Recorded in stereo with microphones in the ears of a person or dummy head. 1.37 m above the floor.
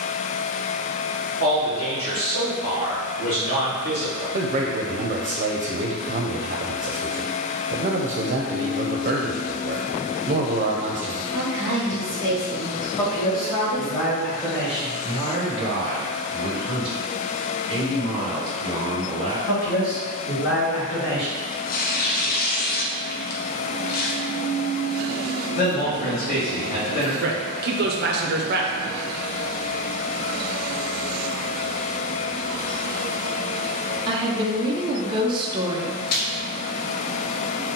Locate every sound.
1.4 s a man speaking: 50° left (ahead or behind), 1.9 m
4.3 s a man speaking: 45° right (ahead or behind), 0.6 m
11.3 s a woman speaking: 45° left (ahead or behind), 1.8 m
13.0 s a man speaking: 15° left (ahead or behind), 1.5 m
15.1 s a man speaking: 30° right (ahead or behind), 1.4 m
19.5 s a man speaking: 60° left (ahead or behind), 1.8 m
21.4 s tearing paper: 45° left (ahead or behind), 0.5 m
25.6 s a man speaking: 45° left (ahead or behind), 1.4 m
27.2 s a man speaking: 50° right (ahead or behind), 0.6 m
34.1 s a woman speaking: 25° right (ahead or behind), 0.7 m
36.1 s a splash: 45° left (ahead or behind), 0.6 m